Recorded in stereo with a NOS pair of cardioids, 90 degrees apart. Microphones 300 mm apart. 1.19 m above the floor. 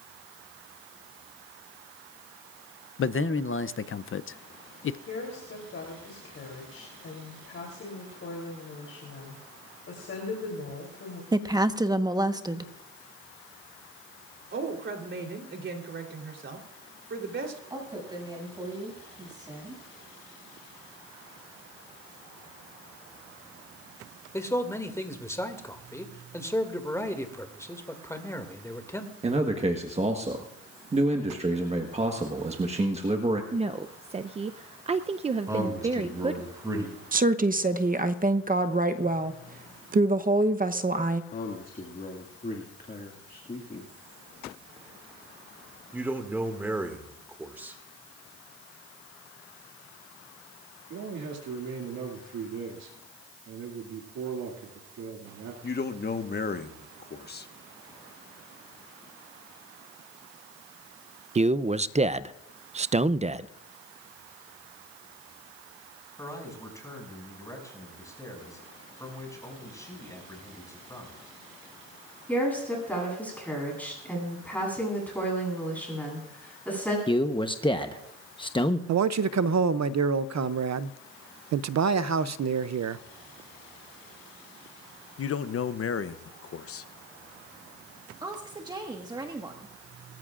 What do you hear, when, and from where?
3.0 s a man speaking: 45° left, 0.6 m
5.1 s a woman speaking: 45° left, 3.5 m
11.3 s a woman speaking: 15° right, 1.2 m
14.5 s a woman speaking: 40° right, 3.5 m
17.7 s a woman speaking: 15° right, 7.5 m
24.3 s a man speaking: 10° left, 2 m
29.2 s a man speaking: 20° right, 1.4 m
33.5 s a woman speaking: 20° right, 0.6 m
35.5 s a man speaking: 10° right, 6 m
37.1 s a woman speaking: 30° right, 0.9 m
41.3 s a man speaking: 30° left, 2 m
45.9 s a man speaking: 5° right, 1.9 m
50.9 s a man speaking: 65° right, 2.5 m
55.6 s a man speaking: 35° left, 1.3 m
61.4 s a man speaking: 20° right, 0.6 m
66.2 s a man speaking: 10° left, 6.5 m
72.3 s a woman speaking: 5° left, 9.5 m
77.1 s a man speaking: 15° left, 1.0 m
78.9 s a man speaking: 65° right, 0.6 m
85.2 s a man speaking: 50° left, 0.8 m
88.2 s a woman speaking: 15° right, 1.5 m